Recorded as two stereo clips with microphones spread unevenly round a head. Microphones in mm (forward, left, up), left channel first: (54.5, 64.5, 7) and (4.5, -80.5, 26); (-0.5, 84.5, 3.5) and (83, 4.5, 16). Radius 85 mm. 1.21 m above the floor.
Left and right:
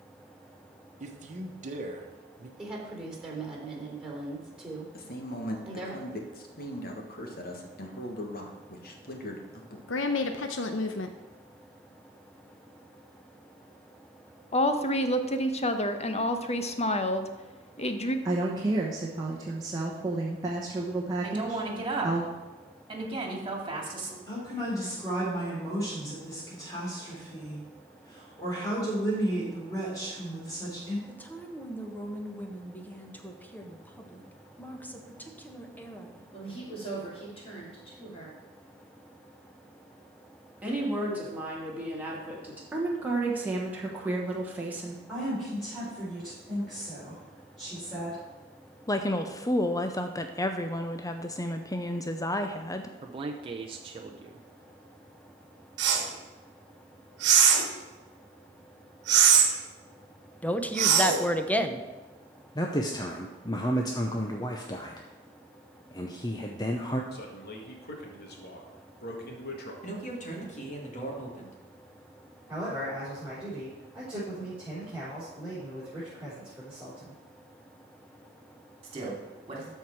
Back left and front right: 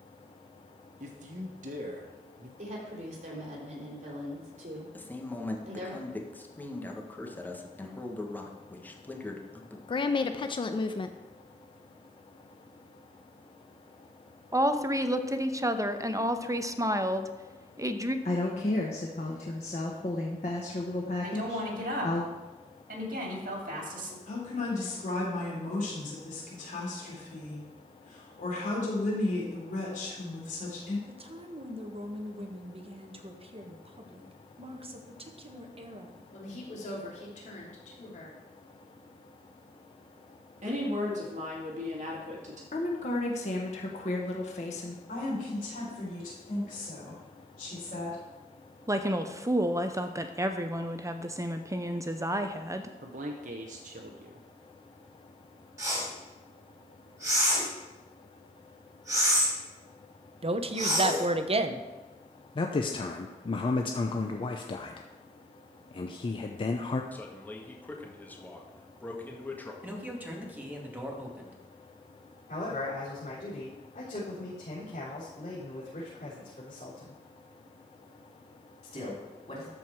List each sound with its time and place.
1.0 s a man speaking: 65° right, 1.2 m
2.6 s a woman speaking: 25° right, 3.5 m
4.9 s a man speaking: 65° left, 1.5 m
9.9 s a woman speaking: 85° left, 0.5 m
14.5 s a woman speaking: 20° left, 0.8 m
18.2 s a woman speaking: straight behind, 1.0 m
21.2 s a woman speaking: 50° right, 2 m
24.3 s a woman speaking: 145° left, 3.5 m
31.1 s a woman speaking: 5° right, 1.4 m
36.3 s a woman speaking: 130° left, 3 m
40.6 s a woman speaking: 30° right, 2.5 m
42.7 s a woman speaking: 170° left, 1.2 m
45.1 s a woman speaking: 160° left, 4 m
48.9 s a woman speaking: 20° left, 0.5 m
53.0 s a man speaking: 50° right, 0.6 m
55.8 s a whoosh: 115° right, 1.2 m
60.4 s a woman speaking: 5° right, 0.8 m
62.5 s a man speaking: 125° left, 0.6 m
67.1 s a man speaking: 60° left, 1.9 m
69.8 s a man speaking: 35° left, 2.5 m
72.5 s a man speaking: 165° left, 4 m
78.8 s a man speaking: 170° right, 2.5 m